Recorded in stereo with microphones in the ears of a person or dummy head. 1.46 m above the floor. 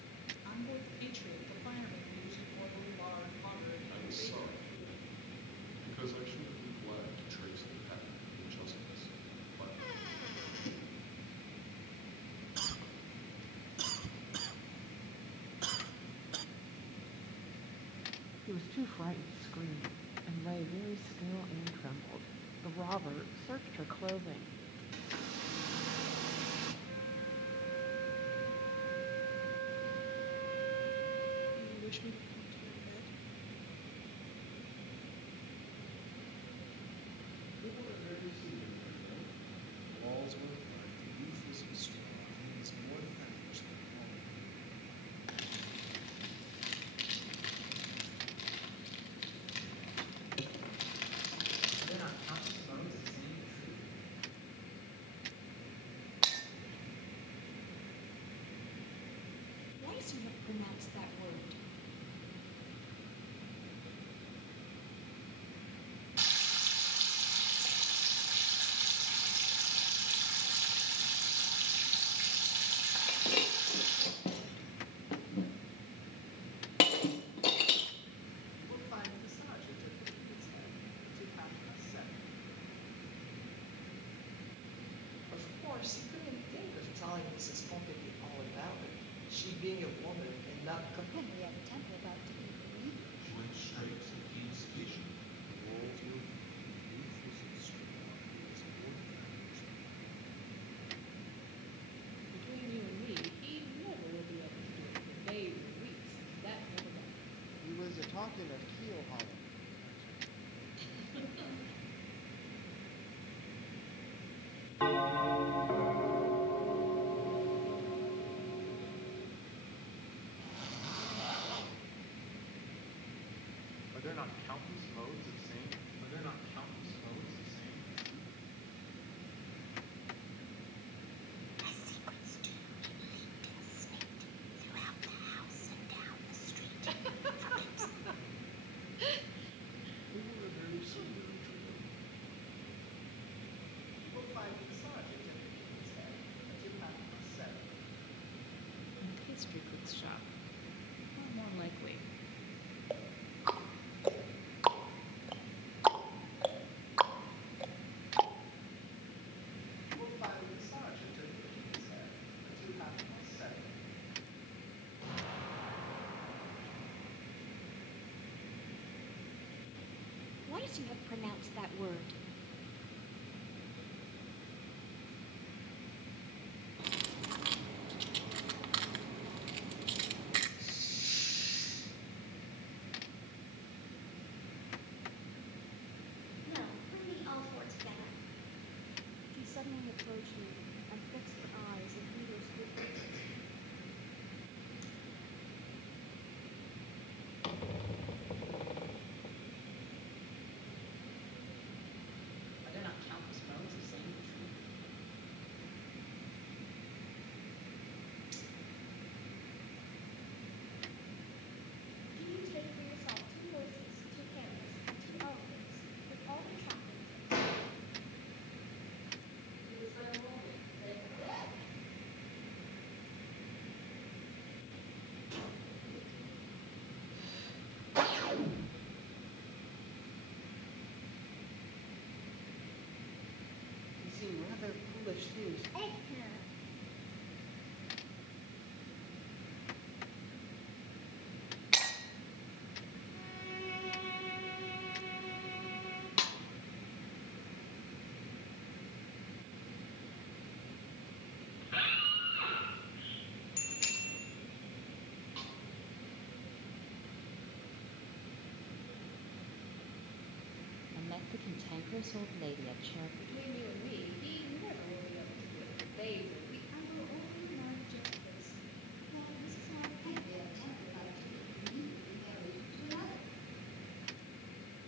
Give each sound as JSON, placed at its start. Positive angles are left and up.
{"t": 0.5, "sound": "a woman speaking", "side_deg": 65, "distance_m": 2.5}
{"t": 3.9, "sound": "a man speaking", "side_deg": -50, "distance_m": 5.5}
{"t": 9.8, "sound": "a squeak", "side_deg": 65, "distance_m": 1.4}
{"t": 12.6, "sound": "a cough", "side_deg": -75, "distance_m": 0.5}
{"t": 18.5, "sound": "a woman speaking", "side_deg": 0, "distance_m": 0.5}
{"t": 24.9, "sound": "a hair dryer", "side_deg": -60, "distance_m": 1.2}
{"t": 26.8, "sound": "a flute", "side_deg": -55, "distance_m": 4.0}
{"t": 31.6, "sound": "a woman speaking", "side_deg": 45, "distance_m": 1.2}
{"t": 37.6, "sound": "a man speaking", "side_deg": 35, "distance_m": 2.5}
{"t": 39.9, "sound": "a man speaking", "side_deg": -70, "distance_m": 2.5}
{"t": 45.3, "sound": "crumpling", "side_deg": 35, "distance_m": 1.2}
{"t": 51.8, "sound": "a man speaking", "side_deg": 75, "distance_m": 7.0}
{"t": 56.2, "sound": "breaking glass", "side_deg": -25, "distance_m": 1.4}
{"t": 59.8, "sound": "a woman speaking", "side_deg": 45, "distance_m": 2.5}
{"t": 66.2, "sound": "frying", "side_deg": -15, "distance_m": 2.5}
{"t": 73.1, "sound": "breaking glass", "side_deg": 30, "distance_m": 0.9}
{"t": 78.6, "sound": "a man speaking", "side_deg": 70, "distance_m": 2.5}
{"t": 85.3, "sound": "a woman speaking", "side_deg": -15, "distance_m": 5.5}
{"t": 91.1, "sound": "a woman speaking", "side_deg": -45, "distance_m": 1.1}
{"t": 93.2, "sound": "a man speaking", "side_deg": 40, "distance_m": 9.5}
{"t": 95.5, "sound": "a man speaking", "side_deg": -75, "distance_m": 1.2}
{"t": 102.3, "sound": "a woman speaking", "side_deg": -40, "distance_m": 1.3}
{"t": 107.6, "sound": "a man speaking", "side_deg": 20, "distance_m": 0.9}
{"t": 110.8, "sound": "a giggle", "side_deg": -40, "distance_m": 6.0}
{"t": 114.8, "sound": "a bell", "side_deg": 20, "distance_m": 1.2}
{"t": 120.4, "sound": "a zipper", "side_deg": -10, "distance_m": 3.5}
{"t": 123.9, "sound": "a man speaking", "side_deg": 15, "distance_m": 1.9}
{"t": 126.0, "sound": "a man speaking", "side_deg": 50, "distance_m": 4.0}
{"t": 131.6, "sound": "whispering", "side_deg": -15, "distance_m": 0.6}
{"t": 136.9, "sound": "a giggle", "side_deg": -40, "distance_m": 1.0}
{"t": 140.1, "sound": "a man speaking", "side_deg": -45, "distance_m": 1.6}
{"t": 144.0, "sound": "a man speaking", "side_deg": 60, "distance_m": 4.0}
{"t": 149.0, "sound": "a woman speaking", "side_deg": 60, "distance_m": 1.2}
{"t": 152.9, "sound": "ticking", "side_deg": -10, "distance_m": 0.7}
{"t": 159.8, "sound": "a man speaking", "side_deg": 60, "distance_m": 8.0}
{"t": 165.0, "sound": "an explosion", "side_deg": 40, "distance_m": 8.0}
{"t": 170.5, "sound": "a woman speaking", "side_deg": -10, "distance_m": 1.1}
{"t": 176.8, "sound": "cutlery clinking", "side_deg": -30, "distance_m": 0.7}
{"t": 180.6, "sound": "a hiss", "side_deg": 10, "distance_m": 5.0}
{"t": 186.5, "sound": "a woman speaking", "side_deg": 70, "distance_m": 4.0}
{"t": 189.3, "sound": "a woman speaking", "side_deg": -40, "distance_m": 0.8}
{"t": 192.8, "sound": "throat clearing", "side_deg": 70, "distance_m": 2.5}
{"t": 197.4, "sound": "a squeak", "side_deg": 30, "distance_m": 0.5}
{"t": 202.7, "sound": "a man speaking", "side_deg": -25, "distance_m": 7.0}
{"t": 208.3, "sound": "keys jangling", "side_deg": -25, "distance_m": 2.5}
{"t": 212.2, "sound": "a woman speaking", "side_deg": 40, "distance_m": 2.5}
{"t": 217.3, "sound": "a door slam", "side_deg": 50, "distance_m": 2.0}
{"t": 219.7, "sound": "a woman speaking", "side_deg": 40, "distance_m": 7.0}
{"t": 221.0, "sound": "a zipper", "side_deg": 0, "distance_m": 3.0}
{"t": 225.3, "sound": "breathing", "side_deg": -15, "distance_m": 8.0}
{"t": 227.9, "sound": "a whoosh", "side_deg": -10, "distance_m": 1.0}
{"t": 234.0, "sound": "a man speaking", "side_deg": -10, "distance_m": 1.2}
{"t": 235.7, "sound": "a child speaking", "side_deg": 5, "distance_m": 0.5}
{"t": 241.7, "sound": "breaking glass", "side_deg": 0, "distance_m": 7.5}
{"t": 243.1, "sound": "a violin", "side_deg": 10, "distance_m": 2.5}
{"t": 246.2, "sound": "a snare drum", "side_deg": 65, "distance_m": 0.8}
{"t": 251.6, "sound": "a scream", "side_deg": 75, "distance_m": 5.5}
{"t": 253.6, "sound": "a bicycle bell", "side_deg": 60, "distance_m": 3.5}
{"t": 255.4, "sound": "a snare drum", "side_deg": -10, "distance_m": 5.0}
{"t": 260.9, "sound": "a woman speaking", "side_deg": -25, "distance_m": 0.9}
{"t": 263.2, "sound": "a woman speaking", "side_deg": 50, "distance_m": 3.5}
{"t": 266.7, "sound": "a woman speaking", "side_deg": 75, "distance_m": 3.0}
{"t": 270.0, "sound": "a woman speaking", "side_deg": 35, "distance_m": 8.5}